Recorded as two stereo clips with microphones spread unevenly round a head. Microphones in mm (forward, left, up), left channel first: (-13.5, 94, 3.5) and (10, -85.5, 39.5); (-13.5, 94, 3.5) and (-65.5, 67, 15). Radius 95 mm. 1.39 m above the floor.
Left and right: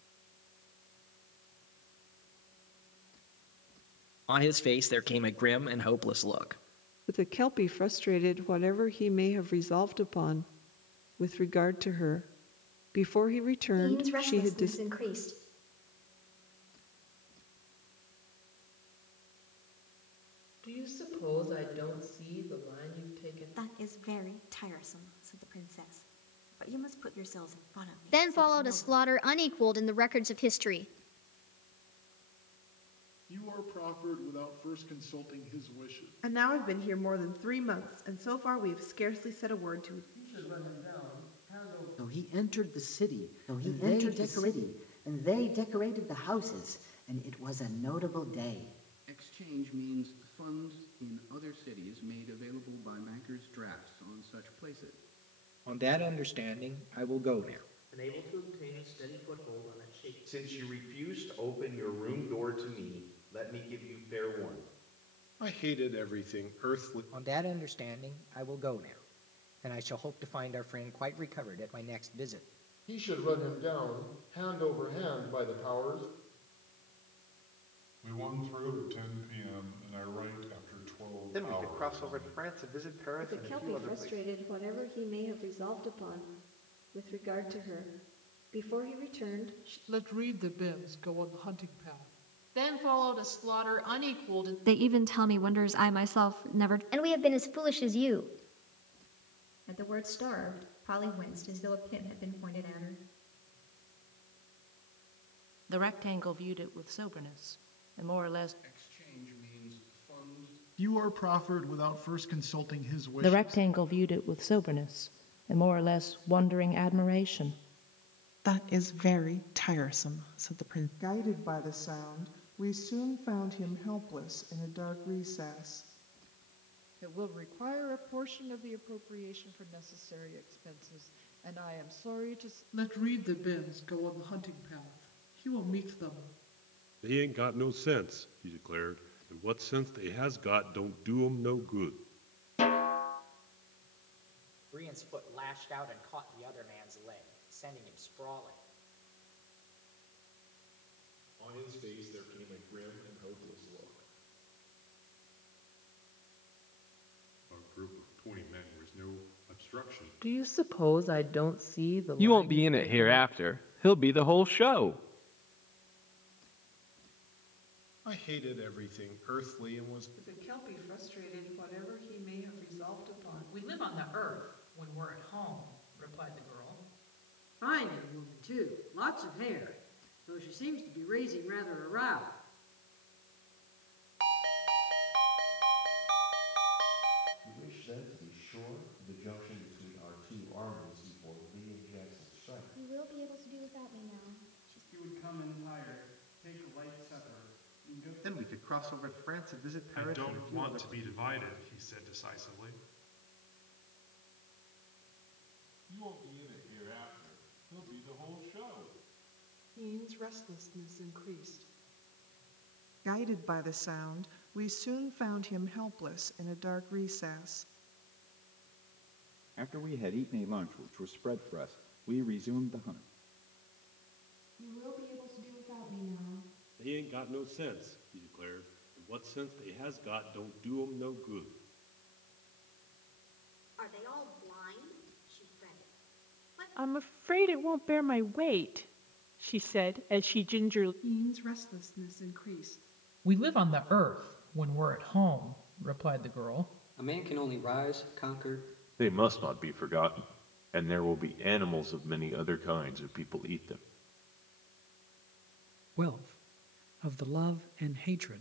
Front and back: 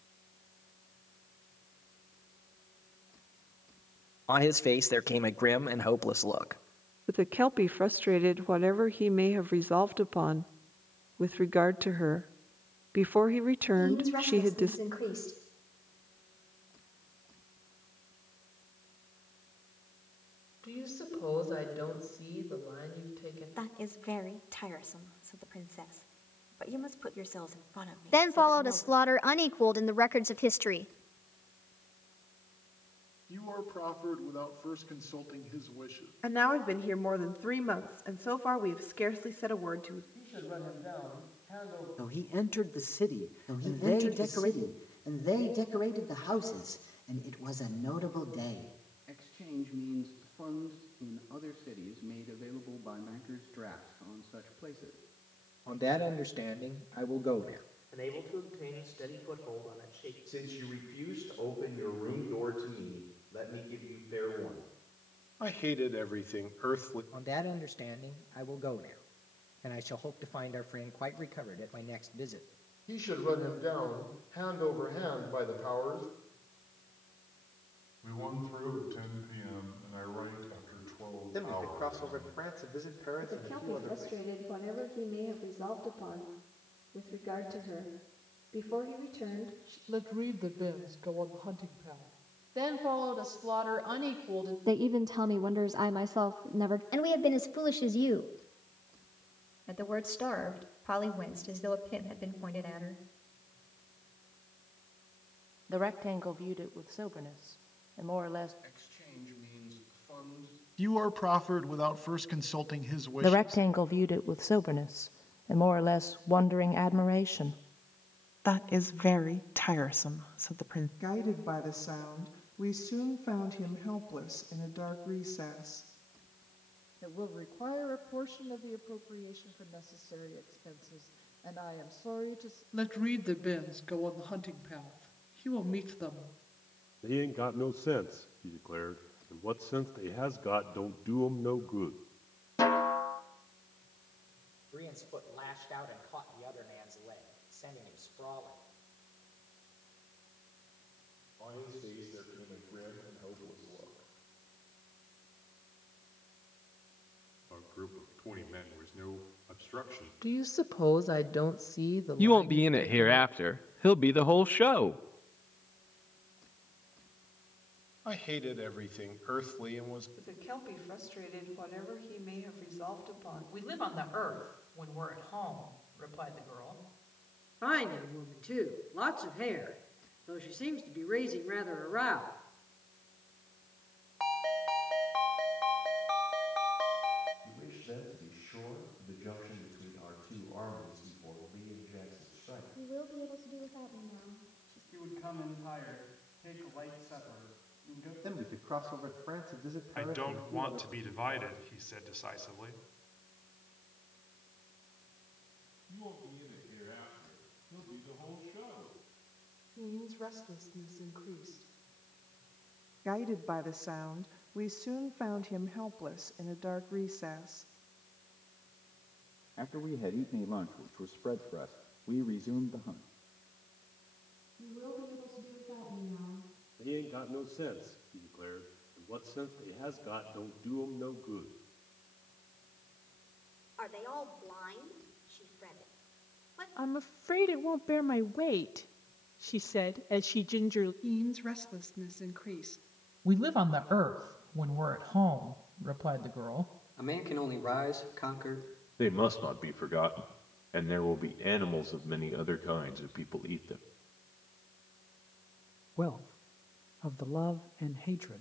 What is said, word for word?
On his face there came a grim and hopeless look. But the Kelpie frustrated whatever he may have resolved upon with regard to her. Before he returned, she had dis- increased. Do you suppose I don't see the line you've taken? That is very tiresome, said the princess. But you must put yourselves in front of me. Then followed a slaughter unequaled in the records of history. You are proffered without first consulting his wishes. And now I've been here more than three months, and so far we have scarcely said a word to him. You should run him down. Handle. So he entered the city. So he and entered they decorated, the city, and they decorated the houses, and it was a notable day. Exchange means funds in other cities made available by bankers' drafts on such places. On that understanding, I will go there. Unable to obtain a steady foothold on that shaky. Since you refuse to open your room door to me, let me give you fair warning. I hated everything earthly. On that understanding, I will go now, and I shall hope to find our friend quite recovered at my next visit. He should run him down, hand over hand by the powers. We won through at ten p m and I write after twelve Then we hours. Could cross over to France and visit Paris but and a few other places. The Kelpie frustrated whatever he may have resolved upon with regard to her. Before he returned, let read the bins go on the hunting path. Then followed a slaughter unequaled. They even tell me wonders I myself never. And we have been as foolish as you. At the word starved, Polly winced as though a pin had been pointed at her. The rectangle viewed it with soberness, and more or less. Exchange means funds. You are proffered without first consulting his wishes. The rectangle viewed it with soberness, and more or less wondering admiration. That is very tiresome, said the prince. Guided by the sound, we soon found him helpless in a dark recess. It will require a portion of the appropriation for necessary expenses, and I am sorry to... S- Let read the bins go on the hunting path. He will meet them. They ain't got no sense, he declared, and what sense they has got don't do 'em no good. Brien's foot lashed out and caught the other man's leg, sending him sprawling. On his face there came a grim and hopeless look. Our group of twenty men was no obstruction. Do you suppose I don't see the... You won't be in it hereafter. He'll be the whole show. I hated everything earthly and was... But the Kelpie frustrated whatever he may have resolved upon. We live on the earth when we're at home, replied the girl. Fine young woman, too. Lots of hair, though she seems to be raising rather a row. You wish then to be sure of the junction between our two armies before Lee and Jackson strike. You will be able to do without me now. He would come in tired, take a light supper. Then we could cross over to France and visit Paris. I don't want to be divided, he said decisively. You won't be in it hereafter. He'll be the whole show. Queen's restlessness increased. Guided by the sound, we soon found him helpless in a dark recess. After we had eaten a lunch which was spread for us, we resumed the hunt. You will be able to do without me now. They ain't got no sense, he declared, and what sense they has got don't do 'em no good. Are they all blind? She fretted. What? I'm afraid it won't bear my weight, she said as she gingerly... Ian's restlessness increased. We live on the earth when we're at home, replied the girl. A man can only rise, conquer... They must not be forgotten, and there will be animals of many other kinds if people eat them. Wealth. Of the love and hatred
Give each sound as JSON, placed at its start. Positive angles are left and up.
{"t": 4.3, "sound": "a man speaking", "azimuth_deg": 70, "distance_m": 0.8}
{"t": 7.1, "sound": "a woman speaking", "azimuth_deg": 145, "distance_m": 0.6}
{"t": 13.8, "sound": "a woman speaking", "azimuth_deg": 10, "distance_m": 6.0}
{"t": 20.6, "sound": "a woman speaking", "azimuth_deg": 50, "distance_m": 6.0}
{"t": 23.6, "sound": "a woman speaking", "azimuth_deg": 85, "distance_m": 2.5}
{"t": 28.1, "sound": "a woman speaking", "azimuth_deg": 70, "distance_m": 0.6}
{"t": 33.3, "sound": "a man speaking", "azimuth_deg": 55, "distance_m": 4.0}
{"t": 36.2, "sound": "a woman speaking", "azimuth_deg": 80, "distance_m": 1.9}
{"t": 40.1, "sound": "a man speaking", "azimuth_deg": 85, "distance_m": 7.5}
{"t": 42.0, "sound": "a man speaking", "azimuth_deg": 75, "distance_m": 1.7}
{"t": 43.5, "sound": "a man speaking", "azimuth_deg": 15, "distance_m": 3.5}
{"t": 49.1, "sound": "a man speaking", "azimuth_deg": -55, "distance_m": 2.5}
{"t": 55.7, "sound": "a man speaking", "azimuth_deg": -30, "distance_m": 1.8}
{"t": 57.9, "sound": "a man speaking", "azimuth_deg": 70, "distance_m": 5.5}
{"t": 60.3, "sound": "a man speaking", "azimuth_deg": 10, "distance_m": 5.5}
{"t": 65.4, "sound": "a man speaking", "azimuth_deg": 70, "distance_m": 2.0}
{"t": 67.1, "sound": "a man speaking", "azimuth_deg": -10, "distance_m": 1.4}
{"t": 72.9, "sound": "a man speaking", "azimuth_deg": 35, "distance_m": 6.0}
{"t": 78.0, "sound": "a man speaking", "azimuth_deg": -25, "distance_m": 9.0}
{"t": 81.3, "sound": "a man speaking", "azimuth_deg": 0, "distance_m": 4.5}
{"t": 83.2, "sound": "a woman speaking", "azimuth_deg": -30, "distance_m": 4.5}
{"t": 89.9, "sound": "a woman speaking", "azimuth_deg": -85, "distance_m": 1.9}
{"t": 92.5, "sound": "a woman speaking", "azimuth_deg": -85, "distance_m": 2.5}
{"t": 94.7, "sound": "a woman speaking", "azimuth_deg": -95, "distance_m": 0.6}
{"t": 96.9, "sound": "a woman speaking", "azimuth_deg": 5, "distance_m": 1.4}
{"t": 99.7, "sound": "a woman speaking", "azimuth_deg": 90, "distance_m": 3.0}
{"t": 105.7, "sound": "a woman speaking", "azimuth_deg": -70, "distance_m": 1.1}
{"t": 108.6, "sound": "a man speaking", "azimuth_deg": 50, "distance_m": 6.5}
{"t": 110.8, "sound": "a man speaking", "azimuth_deg": 110, "distance_m": 1.6}
{"t": 113.2, "sound": "a woman speaking", "azimuth_deg": 55, "distance_m": 0.6}
{"t": 118.5, "sound": "a woman speaking", "azimuth_deg": 75, "distance_m": 1.0}
{"t": 121.0, "sound": "a woman speaking", "azimuth_deg": 25, "distance_m": 2.5}
{"t": 127.0, "sound": "a woman speaking", "azimuth_deg": -30, "distance_m": 2.0}
{"t": 132.7, "sound": "a woman speaking", "azimuth_deg": 100, "distance_m": 3.5}
{"t": 137.0, "sound": "a man speaking", "azimuth_deg": -45, "distance_m": 0.9}
{"t": 142.6, "sound": "a snare drum", "azimuth_deg": 45, "distance_m": 2.0}
{"t": 144.7, "sound": "a man speaking", "azimuth_deg": -10, "distance_m": 4.5}
{"t": 151.4, "sound": "a man speaking", "azimuth_deg": -35, "distance_m": 5.0}
{"t": 157.5, "sound": "a man speaking", "azimuth_deg": 60, "distance_m": 4.5}
{"t": 160.2, "sound": "a woman speaking", "azimuth_deg": 20, "distance_m": 1.1}
{"t": 162.2, "sound": "a man speaking", "azimuth_deg": 35, "distance_m": 0.5}
{"t": 168.1, "sound": "a man speaking", "azimuth_deg": 95, "distance_m": 2.5}
{"t": 170.2, "sound": "a woman speaking", "azimuth_deg": 65, "distance_m": 7.0}
{"t": 173.5, "sound": "a woman speaking", "azimuth_deg": 65, "distance_m": 7.5}
{"t": 177.6, "sound": "a woman speaking", "azimuth_deg": 95, "distance_m": 4.5}
{"t": 184.2, "sound": "a ringtone", "azimuth_deg": -65, "distance_m": 1.2}
{"t": 187.4, "sound": "a man speaking", "azimuth_deg": 30, "distance_m": 7.5}
{"t": 192.8, "sound": "a woman speaking", "azimuth_deg": -30, "distance_m": 6.5}
{"t": 194.9, "sound": "a man speaking", "azimuth_deg": 60, "distance_m": 8.0}
{"t": 198.2, "sound": "a man speaking", "azimuth_deg": -95, "distance_m": 2.5}
{"t": 199.9, "sound": "a man speaking", "azimuth_deg": 90, "distance_m": 5.0}
{"t": 205.9, "sound": "a man speaking", "azimuth_deg": -15, "distance_m": 9.0}
{"t": 209.8, "sound": "a woman speaking", "azimuth_deg": -25, "distance_m": 4.5}
{"t": 213.1, "sound": "a woman speaking", "azimuth_deg": -70, "distance_m": 1.1}
{"t": 219.6, "sound": "a man speaking", "azimuth_deg": -30, "distance_m": 1.0}
{"t": 224.6, "sound": "a woman speaking", "azimuth_deg": -10, "distance_m": 9.5}
{"t": 226.8, "sound": "a man speaking", "azimuth_deg": -30, "distance_m": 2.5}
{"t": 233.8, "sound": "a woman speaking", "azimuth_deg": 75, "distance_m": 6.5}
{"t": 236.8, "sound": "a woman speaking", "azimuth_deg": 0, "distance_m": 0.6}
{"t": 241.0, "sound": "a woman speaking", "azimuth_deg": 105, "distance_m": 3.0}
{"t": 243.2, "sound": "a woman speaking", "azimuth_deg": -125, "distance_m": 1.0}
{"t": 247.0, "sound": "a man speaking", "azimuth_deg": 35, "distance_m": 4.0}
{"t": 249.0, "sound": "a man speaking", "azimuth_deg": -5, "distance_m": 1.8}
{"t": 256.0, "sound": "a man speaking", "azimuth_deg": -40, "distance_m": 0.7}